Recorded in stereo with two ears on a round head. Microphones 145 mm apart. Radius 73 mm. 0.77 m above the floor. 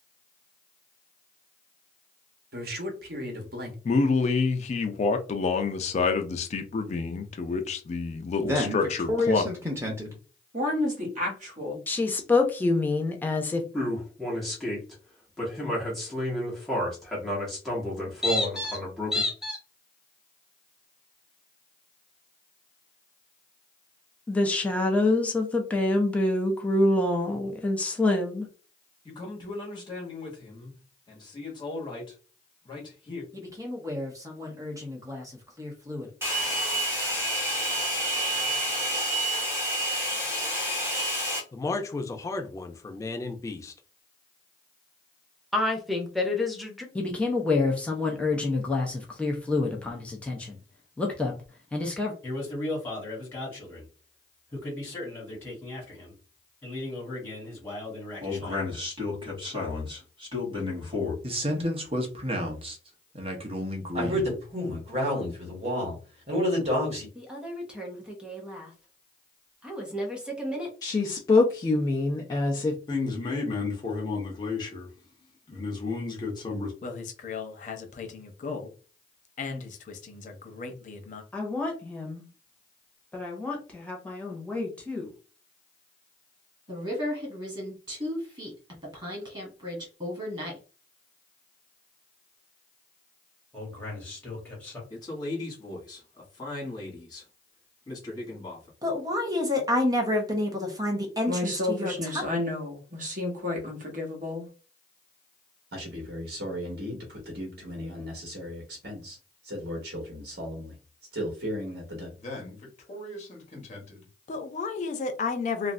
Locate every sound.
2.5 s a man speaking: 60° right (ahead or behind), 1.0 m
3.9 s a man speaking: 45° left (ahead or behind), 0.5 m
8.4 s a man speaking: 15° right (ahead or behind), 0.6 m
10.5 s a woman speaking: 50° right (ahead or behind), 1.6 m
11.9 s a woman speaking: 10° left (ahead or behind), 0.6 m
13.7 s a man speaking: centre (ahead or behind), 1.3 m
18.2 s a squeak: 5° right (ahead or behind), 0.8 m
24.3 s a woman speaking: 10° left (ahead or behind), 0.6 m
29.1 s a man speaking: 30° left (ahead or behind), 1.2 m
33.3 s a man speaking: 20° right (ahead or behind), 1.1 m
36.2 s a hair dryer: 15° right (ahead or behind), 1.0 m
41.5 s a man speaking: 20° left (ahead or behind), 0.5 m
45.5 s a woman speaking: centre (ahead or behind), 0.6 m
47.0 s a man speaking: 10° left (ahead or behind), 0.6 m
52.2 s a man speaking: 15° left (ahead or behind), 1.7 m
58.2 s a man speaking: 30° right (ahead or behind), 1.6 m
61.2 s a man speaking: 35° right (ahead or behind), 0.8 m
63.9 s a man speaking: 40° right (ahead or behind), 1.7 m
67.2 s a woman speaking: 5° right (ahead or behind), 0.9 m
70.8 s a woman speaking: 25° left (ahead or behind), 0.6 m
72.9 s a man speaking: 25° left (ahead or behind), 1.0 m
76.8 s a man speaking: 50° left (ahead or behind), 0.8 m
81.3 s a woman speaking: 10° left (ahead or behind), 1.0 m
86.7 s a woman speaking: 25° right (ahead or behind), 1.5 m
93.5 s a man speaking: 10° left (ahead or behind), 1.7 m
94.9 s a man speaking: 25° left (ahead or behind), 1.6 m
98.8 s a woman speaking: 25° right (ahead or behind), 0.8 m
101.3 s a woman speaking: 55° right (ahead or behind), 1.2 m
105.7 s a man speaking: 65° right (ahead or behind), 1.1 m
112.2 s a man speaking: 45° left (ahead or behind), 1.2 m
114.3 s a woman speaking: 45° left (ahead or behind), 0.6 m